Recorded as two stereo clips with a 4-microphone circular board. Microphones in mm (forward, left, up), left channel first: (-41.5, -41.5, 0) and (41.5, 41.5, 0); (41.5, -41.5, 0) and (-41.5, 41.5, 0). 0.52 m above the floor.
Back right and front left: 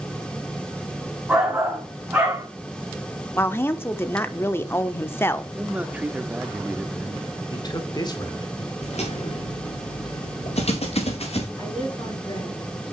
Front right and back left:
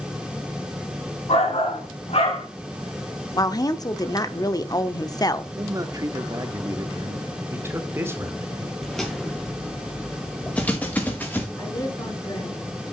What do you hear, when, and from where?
1.3 s a shout: 40° right, 4.5 m
3.3 s a woman speaking: 80° right, 0.9 m
5.6 s a man speaking: 110° left, 0.8 m
7.5 s a man speaking: 165° right, 1.8 m
8.8 s footsteps: 135° right, 2.5 m; by 11.5 s 115° right, 4 m
11.6 s a woman speaking: 95° right, 5.5 m